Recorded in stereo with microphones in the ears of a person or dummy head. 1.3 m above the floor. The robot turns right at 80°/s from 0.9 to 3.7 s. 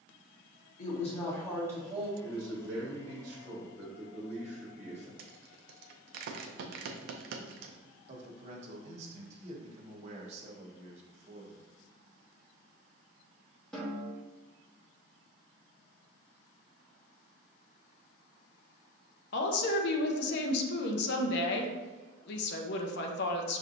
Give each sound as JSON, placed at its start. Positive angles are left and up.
{"t": 0.8, "sound": "a woman speaking", "azimuth_deg": 130, "distance_m": 1.3}
{"t": 2.2, "sound": "a man speaking", "azimuth_deg": -125, "distance_m": 1.5}
{"t": 5.2, "sound": "a rattle", "side_deg": -60, "distance_m": 0.5}
{"t": 8.1, "sound": "a man speaking", "side_deg": -45, "distance_m": 1.1}
{"t": 13.7, "sound": "a snare drum", "side_deg": 5, "distance_m": 1.2}
{"t": 19.3, "sound": "a woman speaking", "side_deg": 55, "distance_m": 0.7}